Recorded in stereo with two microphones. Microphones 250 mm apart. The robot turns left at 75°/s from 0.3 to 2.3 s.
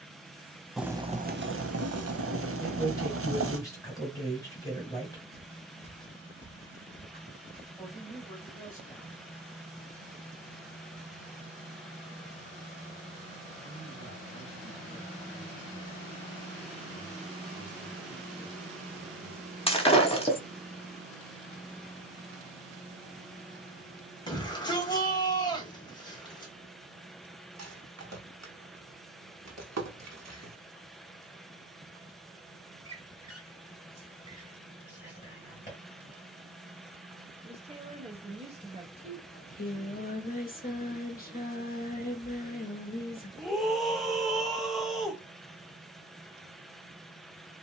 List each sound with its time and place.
0.8 s boiling: straight ahead, 0.5 m; by 3.6 s 115° right, 0.5 m
2.6 s a man speaking: 15° left (ahead or behind), 1.8 m
5.3 s footsteps: 45° left (ahead or behind), 0.7 m; by 7.7 s 45° right (ahead or behind), 1.0 m
7.8 s a woman speaking: 10° left (ahead or behind), 2.0 m
13.6 s a man speaking: 35° left (ahead or behind), 1.4 m
19.7 s breaking glass: 25° left (ahead or behind), 0.7 m
24.3 s a shout: 15° left (ahead or behind), 1.1 m
27.6 s a rattle: 80° right, 0.8 m
32.9 s a squeak: 75° right (ahead or behind), 1.0 m
34.9 s whispering: 35° left (ahead or behind), 2.0 m
37.4 s a woman speaking: 25° right (ahead or behind), 1.0 m
39.3 s singing: 35° left (ahead or behind), 0.7 m
43.4 s a scream: centre (ahead or behind), 1.0 m